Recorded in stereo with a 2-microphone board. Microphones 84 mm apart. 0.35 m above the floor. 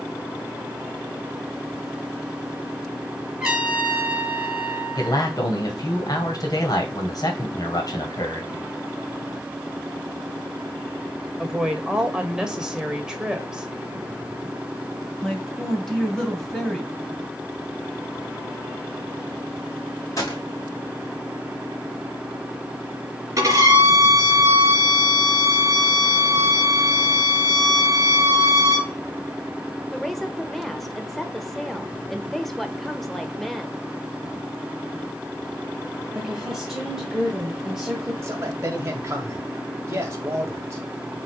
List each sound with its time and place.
3.4 s a trumpet: 10° right (ahead or behind), 1.5 m
5.0 s a man speaking: 50° left (ahead or behind), 2 m
11.4 s a woman speaking: 5° right (ahead or behind), 1.4 m
15.2 s a man speaking: 5° left (ahead or behind), 2 m
20.2 s a gunshot: 40° left (ahead or behind), 2.5 m
23.4 s a violin: 35° right (ahead or behind), 3 m
29.9 s a woman speaking: centre (ahead or behind), 0.8 m
36.1 s a woman speaking: 5° right (ahead or behind), 1.5 m
38.2 s a man speaking: 30° right (ahead or behind), 1.6 m